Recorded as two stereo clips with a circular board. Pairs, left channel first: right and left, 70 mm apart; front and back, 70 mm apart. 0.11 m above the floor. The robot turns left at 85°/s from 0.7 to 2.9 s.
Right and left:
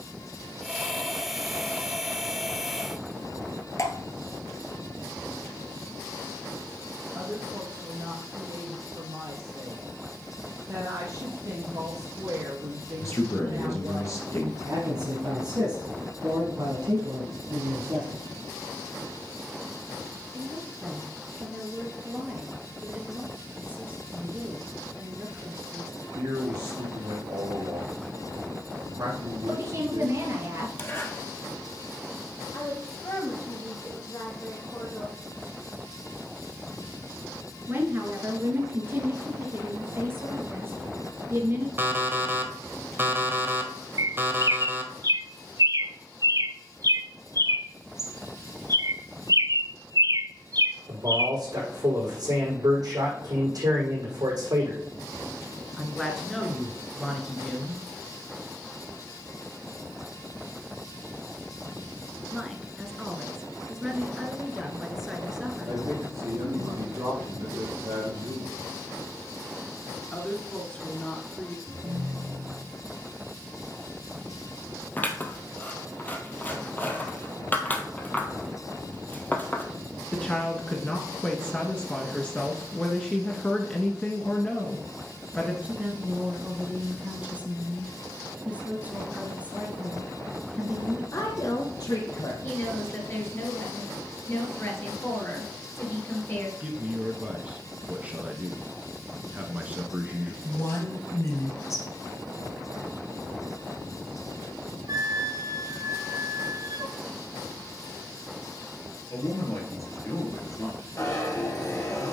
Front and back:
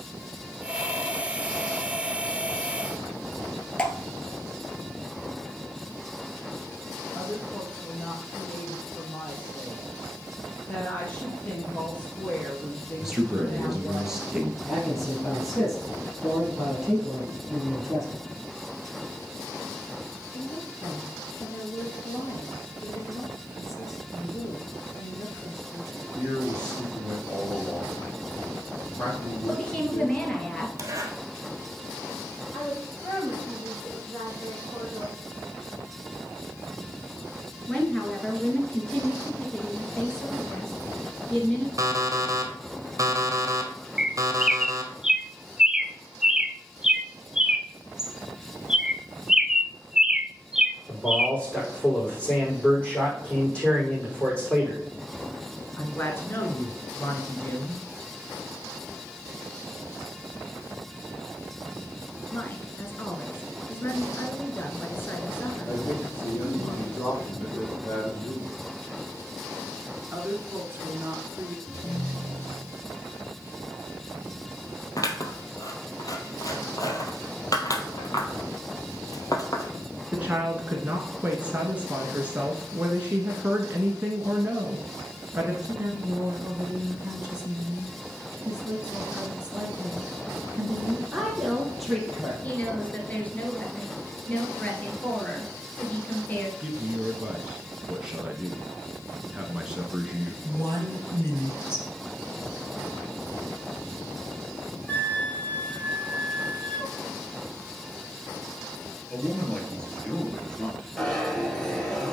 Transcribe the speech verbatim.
Other folks were not created for my sake. That I should think all square when things Mister Gray was very state. I can say Francis, going by a table in the festival. Fear was sleeping with all along. What became of the man I asked? I was firmly convinced it was rather a corridor. When, however, women continued to picket in the face of arrest, the administration. A ball stuck full of sand birdshot came tearing into Fort Slater. I'm glad to know you, Montague June. Mike, as always, is running utterly done by the side of supper. I hate to see him on the drop in the bad news. Other folks were not free. The child could not quite satisfy herself whether she had heard anything or no. But it didn't roar over the unconscious man. His lips were curled slightly. And then I don't treat her. He knows that there's no weapon, no threat in horror to be compared. Give me your advice. What shall I do? Have my supper as usual? One minute. A woman like Miss June is not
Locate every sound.
3.8 s dripping: 70° right, 1.3 m
7.1 s a woman speaking: 65° left, 3 m
13.0 s a man speaking: 100° right, 2 m
14.6 s a man speaking: 90° left, 4 m
20.3 s a woman speaking: 25° left, 2.5 m
26.1 s a man speaking: 70° left, 3.5 m
29.5 s a woman speaking: 75° left, 2 m
30.8 s a zipper: 140° right, 1.2 m
32.5 s a woman speaking: 65° right, 3.5 m
37.7 s a woman speaking: 75° left, 2 m
41.8 s an alarm clock: 145° left, 1.3 m
44.0 s a bird: 100° left, 0.5 m
50.9 s a man speaking: 75° left, 5 m
55.8 s a man speaking: 5° right, 1.3 m
62.3 s a woman speaking: 10° left, 1.2 m
65.6 s a man speaking: 50° left, 3.5 m
70.1 s a woman speaking: 145° right, 1.8 m
71.7 s a ringtone: 65° left, 4.5 m
75.0 s scissors: 30° right, 1.2 m
80.1 s a woman speaking: 145° right, 1.2 m
85.6 s a woman speaking: 135° left, 1.3 m
91.1 s a woman speaking: 90° right, 3 m
92.4 s a woman speaking: 60° right, 2 m
96.6 s a man speaking: 120° left, 1.1 m
100.4 s a woman speaking: 50° right, 3 m
104.9 s a flute: 60° left, 0.8 m
109.1 s a man speaking: 75° right, 2.5 m
111.0 s a zipper: 75° right, 1.8 m